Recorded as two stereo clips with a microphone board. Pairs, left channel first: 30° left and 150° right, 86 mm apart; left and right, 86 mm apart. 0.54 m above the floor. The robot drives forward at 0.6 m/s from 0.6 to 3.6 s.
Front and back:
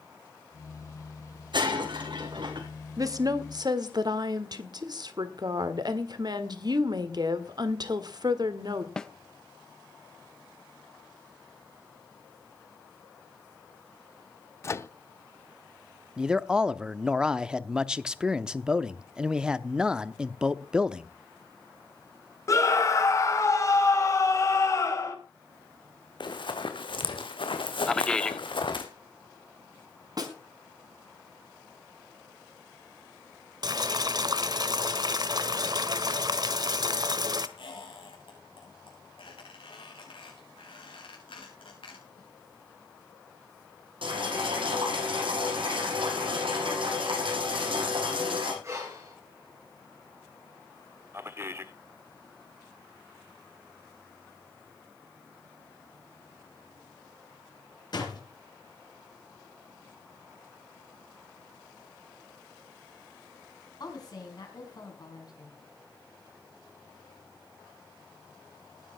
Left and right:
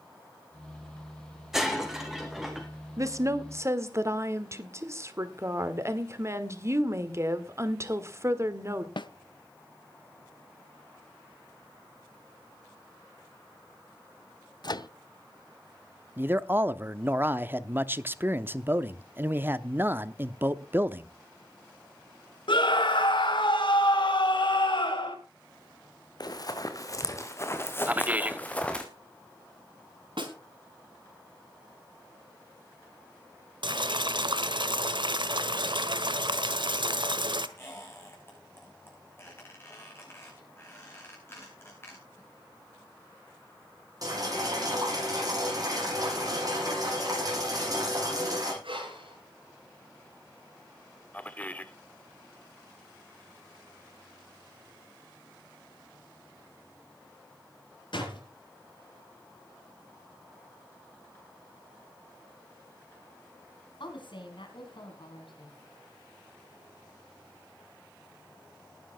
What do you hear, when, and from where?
1.5 s breaking glass: 175° right, 2.5 m; by 2.7 s straight behind, 3 m
3.0 s a woman speaking: 125° right, 1.4 m; by 8.9 s 140° right, 1.6 m
9.0 s a snare drum: 110° left, 0.6 m
14.6 s a microwave: 80° left, 0.7 m
16.2 s a man speaking: 85° right, 0.7 m
22.5 s a scream: 80° left, 3.5 m
26.2 s running footsteps: 50° left, 2 m; by 28.9 s 10° left, 2 m
27.9 s a man speaking: 45° right, 0.9 m
30.2 s a snare drum: 110° right, 4 m
33.6 s boiling: 115° right, 1.2 m
37.6 s a squeak: 25° left, 6.5 m
44.0 s boiling: 135° right, 10 m
48.6 s breathing: 95° right, 7 m
51.1 s a man speaking: 155° left, 1.3 m
57.9 s a door slam: 65° left, 7 m
63.8 s a woman speaking: 70° left, 4 m